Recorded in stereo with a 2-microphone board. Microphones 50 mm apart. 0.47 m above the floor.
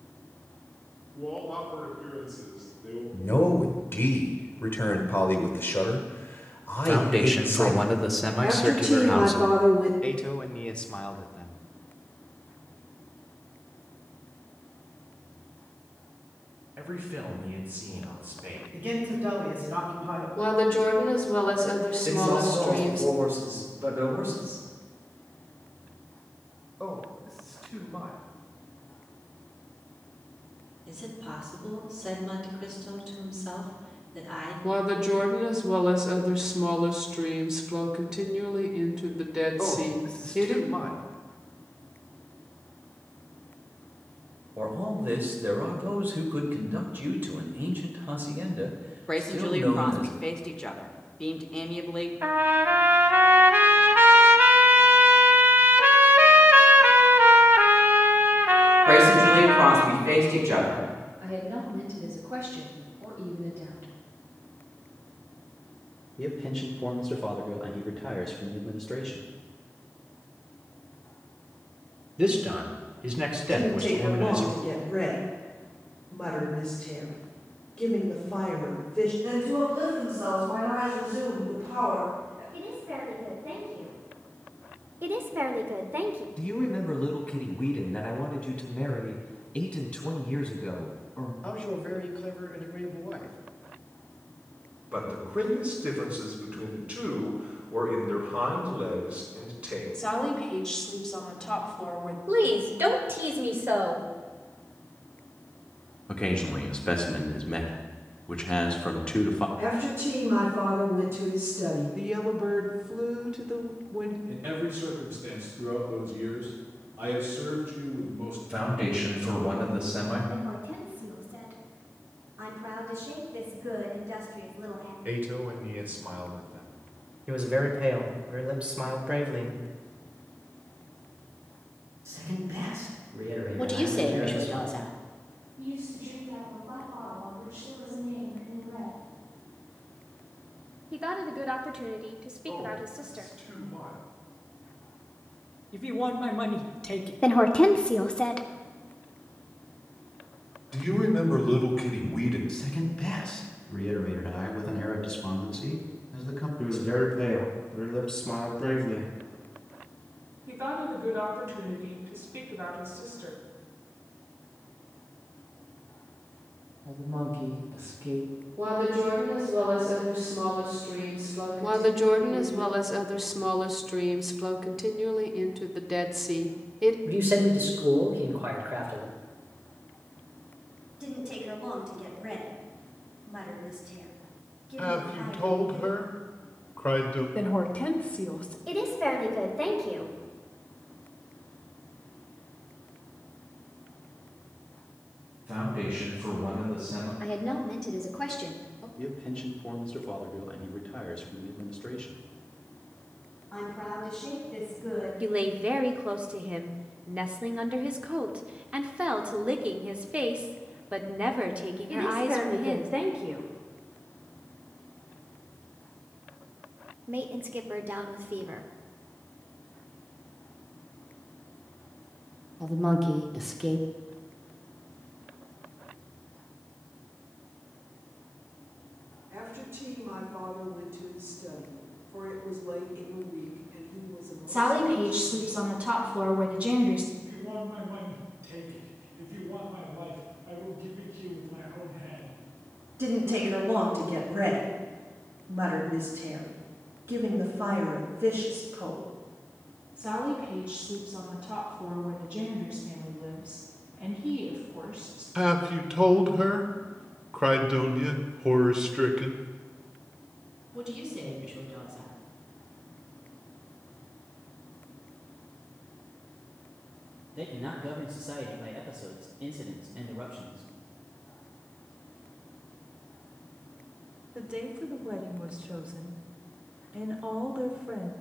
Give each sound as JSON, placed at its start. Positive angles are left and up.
{"t": 1.1, "sound": "a man speaking", "side_deg": 5, "distance_m": 3.0}
{"t": 3.1, "sound": "a man speaking", "side_deg": 50, "distance_m": 1.4}
{"t": 6.8, "sound": "a man speaking", "side_deg": 0, "distance_m": 1.0}
{"t": 8.4, "sound": "a woman speaking", "side_deg": -20, "distance_m": 1.1}
{"t": 10.0, "sound": "a man speaking", "side_deg": 20, "distance_m": 0.7}
{"t": 16.8, "sound": "a man speaking", "side_deg": -40, "distance_m": 3.0}
{"t": 18.7, "sound": "a man speaking", "side_deg": -40, "distance_m": 5.0}
{"t": 20.4, "sound": "a woman speaking", "side_deg": 20, "distance_m": 1.6}
{"t": 22.0, "sound": "a man speaking", "side_deg": -55, "distance_m": 5.0}
{"t": 26.8, "sound": "a man speaking", "side_deg": 0, "distance_m": 1.6}
{"t": 30.9, "sound": "a woman speaking", "side_deg": -15, "distance_m": 5.0}
{"t": 34.6, "sound": "a woman speaking", "side_deg": -15, "distance_m": 1.7}
{"t": 39.6, "sound": "a man speaking", "side_deg": 25, "distance_m": 1.4}
{"t": 44.6, "sound": "a man speaking", "side_deg": -40, "distance_m": 1.9}
{"t": 49.1, "sound": "a woman speaking", "side_deg": 10, "distance_m": 0.9}
{"t": 52.2, "sound": "a trumpet", "side_deg": -40, "distance_m": 0.6}
{"t": 58.9, "sound": "a woman speaking", "side_deg": -75, "distance_m": 4.5}
{"t": 61.2, "sound": "a woman speaking", "side_deg": -60, "distance_m": 2.5}
{"t": 66.2, "sound": "a man speaking", "side_deg": 5, "distance_m": 1.1}
{"t": 72.2, "sound": "a man speaking", "side_deg": -20, "distance_m": 1.6}
{"t": 73.5, "sound": "a woman speaking", "side_deg": 15, "distance_m": 2.0}
{"t": 79.2, "sound": "a woman speaking", "side_deg": -75, "distance_m": 5.0}
{"t": 82.5, "sound": "a woman speaking", "side_deg": -55, "distance_m": 5.0}
{"t": 85.0, "sound": "a woman speaking", "side_deg": -40, "distance_m": 0.9}
{"t": 86.4, "sound": "a man speaking", "side_deg": 25, "distance_m": 2.5}
{"t": 91.4, "sound": "a man speaking", "side_deg": 15, "distance_m": 2.5}
{"t": 94.9, "sound": "a man speaking", "side_deg": -25, "distance_m": 3.5}
{"t": 99.9, "sound": "a woman speaking", "side_deg": 10, "distance_m": 2.0}
{"t": 102.3, "sound": "a woman speaking", "side_deg": -50, "distance_m": 1.5}
{"t": 106.1, "sound": "a man speaking", "side_deg": 20, "distance_m": 1.1}
{"t": 109.6, "sound": "a woman speaking", "side_deg": -55, "distance_m": 4.5}
{"t": 112.0, "sound": "a woman speaking", "side_deg": -10, "distance_m": 1.0}
{"t": 114.3, "sound": "a man speaking", "side_deg": -50, "distance_m": 2.5}
{"t": 118.5, "sound": "a man speaking", "side_deg": -20, "distance_m": 3.0}
{"t": 120.3, "sound": "a woman speaking", "side_deg": -45, "distance_m": 4.0}
{"t": 122.4, "sound": "a woman speaking", "side_deg": -70, "distance_m": 5.5}
{"t": 125.0, "sound": "a man speaking", "side_deg": -35, "distance_m": 1.7}
{"t": 127.3, "sound": "a man speaking", "side_deg": -20, "distance_m": 1.9}
{"t": 132.1, "sound": "a man speaking", "side_deg": -70, "distance_m": 4.0}
{"t": 133.6, "sound": "a woman speaking", "side_deg": 20, "distance_m": 1.3}
{"t": 135.6, "sound": "a woman speaking", "side_deg": -75, "distance_m": 5.0}
{"t": 140.9, "sound": "a woman speaking", "side_deg": -20, "distance_m": 0.8}
{"t": 142.5, "sound": "a man speaking", "side_deg": -10, "distance_m": 5.0}
{"t": 145.7, "sound": "a man speaking", "side_deg": 10, "distance_m": 1.0}
{"t": 147.2, "sound": "a woman speaking", "side_deg": 20, "distance_m": 0.7}
{"t": 150.7, "sound": "a man speaking", "side_deg": 0, "distance_m": 2.0}
{"t": 152.5, "sound": "a man speaking", "side_deg": 10, "distance_m": 2.5}
{"t": 156.6, "sound": "a man speaking", "side_deg": 10, "distance_m": 4.5}
{"t": 160.5, "sound": "a woman speaking", "side_deg": -55, "distance_m": 3.5}
{"t": 166.8, "sound": "a woman speaking", "side_deg": -60, "distance_m": 3.0}
{"t": 168.6, "sound": "a woman speaking", "side_deg": -55, "distance_m": 2.5}
{"t": 171.6, "sound": "a woman speaking", "side_deg": -5, "distance_m": 0.9}
{"t": 177.1, "sound": "a man speaking", "side_deg": -50, "distance_m": 2.0}
{"t": 181.0, "sound": "a woman speaking", "side_deg": -15, "distance_m": 4.0}
{"t": 184.8, "sound": "a man speaking", "side_deg": 30, "distance_m": 1.6}
{"t": 187.3, "sound": "a woman speaking", "side_deg": 25, "distance_m": 1.1}
{"t": 188.7, "sound": "a woman speaking", "side_deg": 0, "distance_m": 2.0}
{"t": 195.5, "sound": "a man speaking", "side_deg": -45, "distance_m": 3.0}
{"t": 197.2, "sound": "a woman speaking", "side_deg": 10, "distance_m": 1.1}
{"t": 199.0, "sound": "a man speaking", "side_deg": 20, "distance_m": 1.1}
{"t": 203.5, "sound": "a woman speaking", "side_deg": 15, "distance_m": 3.5}
{"t": 205.2, "sound": "a woman speaking", "side_deg": -25, "distance_m": 0.8}
{"t": 211.9, "sound": "a woman speaking", "side_deg": -25, "distance_m": 1.3}
{"t": 217.1, "sound": "a woman speaking", "side_deg": -40, "distance_m": 0.9}
{"t": 222.6, "sound": "a woman speaking", "side_deg": 0, "distance_m": 1.0}
{"t": 229.3, "sound": "a woman speaking", "side_deg": -50, "distance_m": 4.0}
{"t": 234.5, "sound": "a woman speaking", "side_deg": -30, "distance_m": 3.5}
{"t": 237.1, "sound": "a man speaking", "side_deg": -65, "distance_m": 5.0}
{"t": 243.0, "sound": "a woman speaking", "side_deg": -50, "distance_m": 5.0}
{"t": 249.9, "sound": "a woman speaking", "side_deg": -35, "distance_m": 3.5}
{"t": 255.3, "sound": "a man speaking", "side_deg": -15, "distance_m": 1.2}
{"t": 260.7, "sound": "a woman speaking", "side_deg": -10, "distance_m": 3.5}
{"t": 267.4, "sound": "a man speaking", "side_deg": -25, "distance_m": 1.3}
{"t": 274.4, "sound": "a woman speaking", "side_deg": -20, "distance_m": 1.4}